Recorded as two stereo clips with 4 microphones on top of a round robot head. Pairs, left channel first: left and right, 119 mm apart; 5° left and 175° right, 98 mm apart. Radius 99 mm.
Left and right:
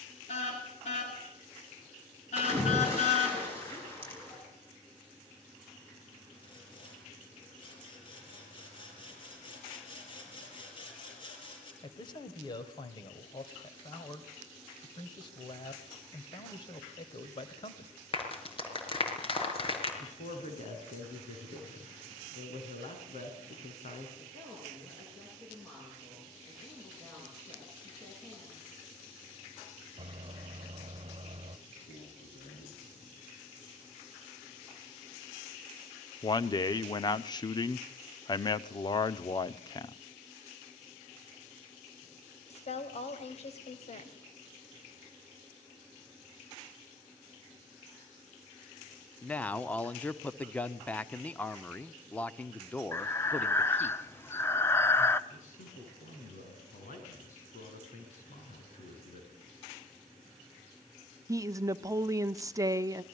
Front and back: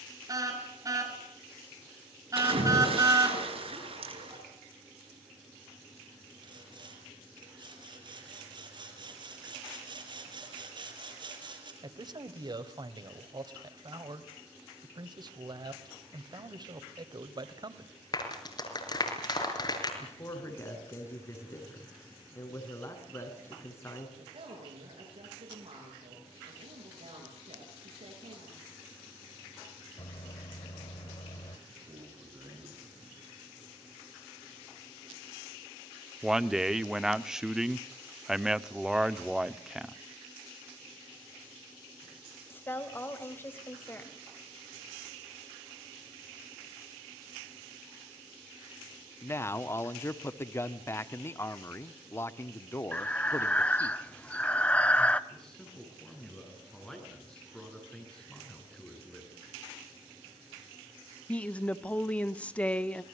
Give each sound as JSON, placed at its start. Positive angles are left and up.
{"t": 0.3, "sound": "a car horn", "azimuth_deg": 130, "distance_m": 5.5}
{"t": 2.4, "sound": "a splash", "azimuth_deg": 165, "distance_m": 9.5}
{"t": 6.4, "sound": "sawing", "azimuth_deg": 145, "distance_m": 5.5}
{"t": 11.8, "sound": "a man speaking", "azimuth_deg": 145, "distance_m": 2.5}
{"t": 18.1, "sound": "a clap", "azimuth_deg": 50, "distance_m": 6.5}
{"t": 20.0, "sound": "a man speaking", "azimuth_deg": 65, "distance_m": 5.5}
{"t": 24.2, "sound": "a woman speaking", "azimuth_deg": 160, "distance_m": 9.5}
{"t": 30.0, "sound": "a microwave", "azimuth_deg": -45, "distance_m": 1.5}
{"t": 31.7, "sound": "a man speaking", "azimuth_deg": 125, "distance_m": 8.0}
{"t": 36.2, "sound": "a man speaking", "azimuth_deg": 105, "distance_m": 1.1}
{"t": 42.5, "sound": "a woman speaking", "azimuth_deg": 70, "distance_m": 3.5}
{"t": 49.2, "sound": "a man speaking", "azimuth_deg": 25, "distance_m": 1.2}
{"t": 52.9, "sound": "breathing", "azimuth_deg": 60, "distance_m": 1.2}
{"t": 55.3, "sound": "a man speaking", "azimuth_deg": 90, "distance_m": 8.0}
{"t": 61.3, "sound": "a woman speaking", "azimuth_deg": -60, "distance_m": 0.8}